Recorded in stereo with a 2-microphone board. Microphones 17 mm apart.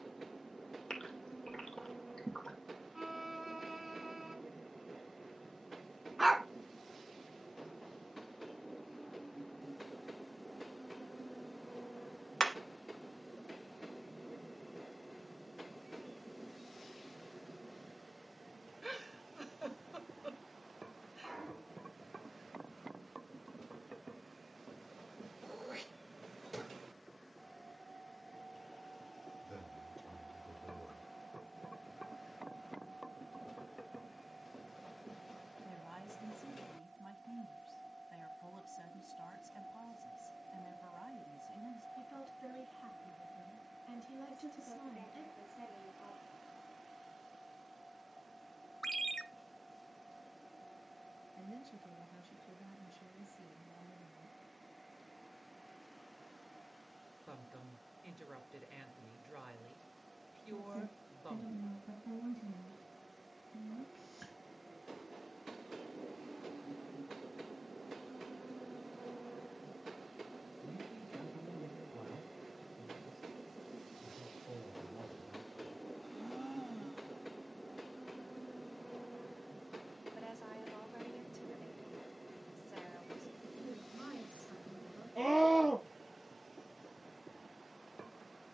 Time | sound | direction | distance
0.9 | a gasp | 75° left (ahead or behind) | 2 m
2.9 | a violin | 15° right (ahead or behind) | 2.0 m
6.2 | a dog barking | 5° left (ahead or behind) | 0.8 m
12.4 | hammering | 55° left (ahead or behind) | 1.1 m
18.8 | a giggle | 10° right (ahead or behind) | 1.2 m
21.2 | a clunk | 25° left (ahead or behind) | 3 m
25.4 | throat clearing | 10° left (ahead or behind) | 2 m
29.4 | a man speaking | 60° left (ahead or behind) | 3.5 m
35.6 | a woman speaking | 15° right (ahead or behind) | 1.7 m
42.0 | a woman speaking | centre (ahead or behind) | 4.5 m
44.3 | a woman speaking | 25° left (ahead or behind) | 5 m
48.8 | a ringtone | 40° left (ahead or behind) | 0.8 m
51.4 | a woman speaking | 10° right (ahead or behind) | 5 m
57.3 | a woman speaking | 20° right (ahead or behind) | 1.5 m
60.5 | a woman speaking | 10° right (ahead or behind) | 2 m
64.0 | a whoosh | centre (ahead or behind) | 5.5 m
70.6 | a man speaking | 25° left (ahead or behind) | 6 m
76.0 | a blender | 45° left (ahead or behind) | 1.3 m
80.2 | a woman speaking | 10° right (ahead or behind) | 1.2 m
83.4 | a woman speaking | 65° left (ahead or behind) | 3.5 m
85.2 | a scream | 5° right (ahead or behind) | 7.5 m